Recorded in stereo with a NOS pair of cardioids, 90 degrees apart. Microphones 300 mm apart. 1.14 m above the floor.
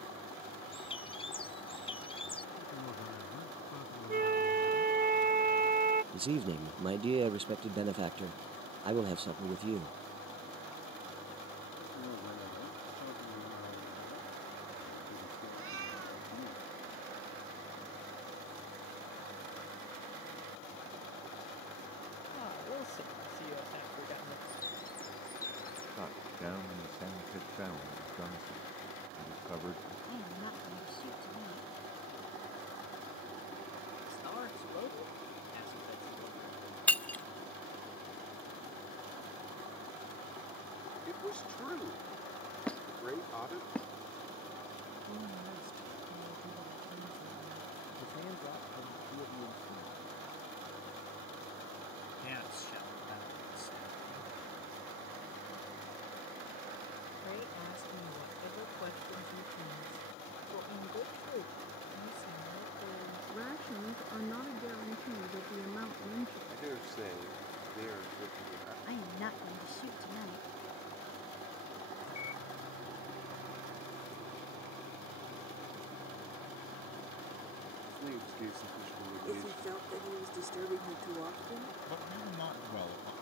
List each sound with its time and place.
0.7 s a bird: 20° left
2.5 s a man speaking: 70° left
4.1 s a flute: 30° right
6.1 s a man speaking: 20° right
11.8 s a man speaking: 60° left
15.6 s a cat meowing: 50° right
22.2 s a man speaking: 25° left
24.5 s a bird: 30° left
26.0 s a man speaking: 5° right
30.1 s a woman speaking: 15° left
34.0 s a man speaking: 65° left
36.9 s breaking glass: 5° left
41.1 s a man speaking: 5° left
42.7 s a squeak: 5° left
45.0 s a woman speaking: 30° right
48.0 s a man speaking: 35° left
52.2 s a man speaking: 30° left
57.2 s a woman speaking: 55° left
63.3 s a woman speaking: 5° left
66.5 s a man speaking: straight ahead
68.8 s a woman speaking: 40° left
72.0 s a microwave: 65° left
77.8 s a man speaking: 30° right
79.2 s a woman speaking: 10° right
81.9 s a man speaking: 55° left